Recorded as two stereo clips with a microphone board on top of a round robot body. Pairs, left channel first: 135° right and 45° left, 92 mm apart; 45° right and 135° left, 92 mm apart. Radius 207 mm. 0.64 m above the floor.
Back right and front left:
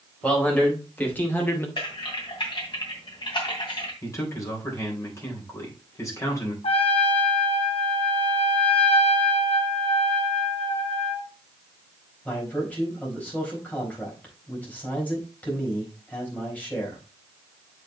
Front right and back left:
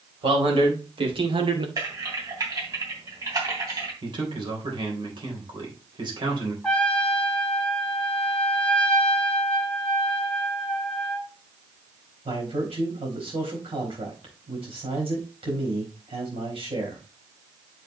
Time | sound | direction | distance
0.2 | a man speaking | 150° left | 4 m
1.8 | typing on a keyboard | 175° right | 2.5 m
4.0 | a man speaking | 165° left | 3.5 m
6.6 | a trumpet | 125° right | 1.2 m
12.2 | a man speaking | 150° left | 4 m